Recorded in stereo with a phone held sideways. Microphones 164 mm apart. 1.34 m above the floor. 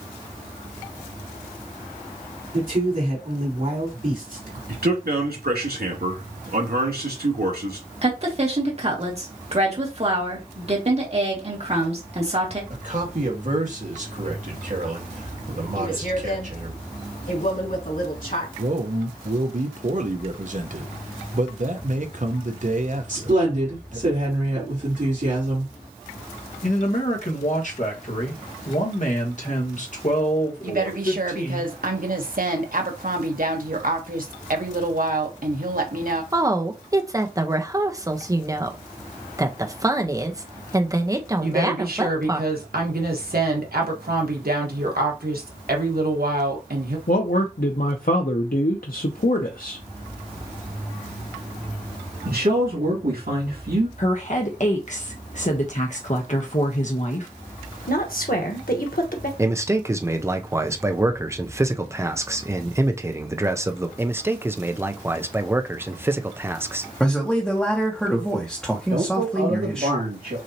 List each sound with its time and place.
2.5 s a man speaking: 60° right (ahead or behind), 3.5 m
4.7 s a man speaking: 85° right, 3 m
8.0 s a woman speaking: 45° right (ahead or behind), 2 m
12.7 s a man speaking: 55° right (ahead or behind), 1.6 m
15.8 s a woman speaking: 60° left (ahead or behind), 2 m
18.6 s a man speaking: 55° right (ahead or behind), 0.9 m
23.1 s a woman speaking: 55° right (ahead or behind), 3 m
26.6 s a man speaking: 55° left (ahead or behind), 1.7 m
30.6 s a woman speaking: 65° right (ahead or behind), 1.2 m
36.3 s a woman speaking: 20° right (ahead or behind), 0.8 m
41.4 s a woman speaking: 75° right (ahead or behind), 1.3 m
47.1 s a man speaking: 70° left (ahead or behind), 0.6 m
52.2 s a man speaking: 85° right, 2.5 m
54.0 s a woman speaking: 50° left (ahead or behind), 0.9 m
57.9 s a woman speaking: 70° left (ahead or behind), 1.3 m
59.4 s a man speaking: 20° right (ahead or behind), 0.6 m
64.0 s a man speaking: 15° right (ahead or behind), 0.5 m
67.0 s a man speaking: 5° left (ahead or behind), 1.3 m
68.9 s a man speaking: 80° right, 2 m